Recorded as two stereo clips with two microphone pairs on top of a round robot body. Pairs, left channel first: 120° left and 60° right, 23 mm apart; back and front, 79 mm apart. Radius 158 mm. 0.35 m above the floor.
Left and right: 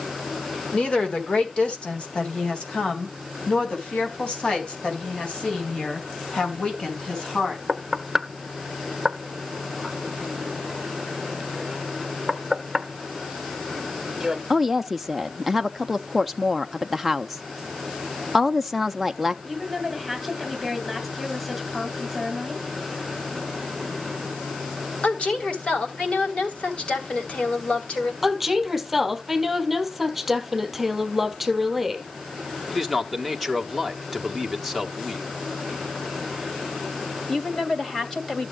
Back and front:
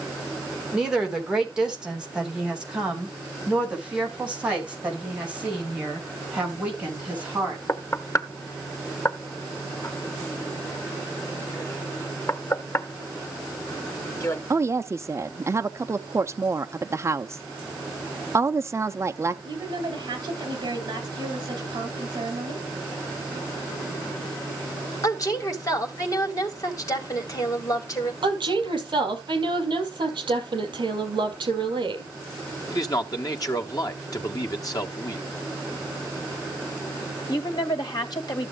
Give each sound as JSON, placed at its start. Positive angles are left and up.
{"t": 0.7, "sound": "a woman speaking", "azimuth_deg": 85, "distance_m": 3.5}
{"t": 7.7, "sound": "knocking", "azimuth_deg": -135, "distance_m": 1.4}
{"t": 14.5, "sound": "a woman speaking", "azimuth_deg": 20, "distance_m": 0.9}
{"t": 19.4, "sound": "a woman speaking", "azimuth_deg": 35, "distance_m": 7.0}
{"t": 25.0, "sound": "a woman speaking", "azimuth_deg": 145, "distance_m": 4.0}
{"t": 28.2, "sound": "a woman speaking", "azimuth_deg": 25, "distance_m": 5.0}
{"t": 32.7, "sound": "a man speaking", "azimuth_deg": -155, "distance_m": 1.9}
{"t": 37.3, "sound": "a woman speaking", "azimuth_deg": 180, "distance_m": 2.5}